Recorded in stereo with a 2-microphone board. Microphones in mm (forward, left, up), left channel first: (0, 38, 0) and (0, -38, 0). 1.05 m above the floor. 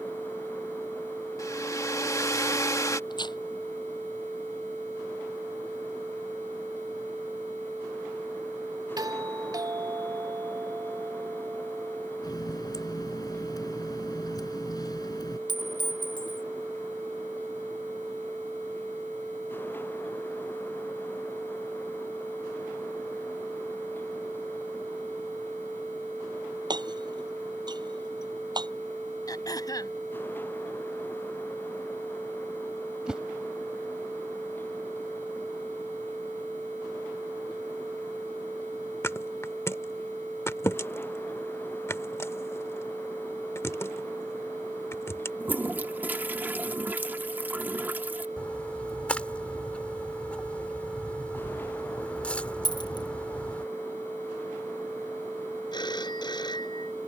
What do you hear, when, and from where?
1.4 s a hair dryer: 45° left (ahead or behind)
3.1 s tearing paper: 75° left (ahead or behind)
9.0 s a doorbell: 60° right (ahead or behind)
12.2 s a running tap: 55° left (ahead or behind)
15.5 s a clink: 80° right
26.7 s hammering: 70° right (ahead or behind)
29.3 s throat clearing: 55° left (ahead or behind)
33.1 s a whoosh: 10° right (ahead or behind)
39.0 s a thud: 35° left (ahead or behind)
45.4 s a toilet flushing: 25° right (ahead or behind)
48.4 s a splash: 15° left (ahead or behind)
52.6 s a dropped coin: 75° left (ahead or behind)
55.7 s a phone ringing: 70° left (ahead or behind)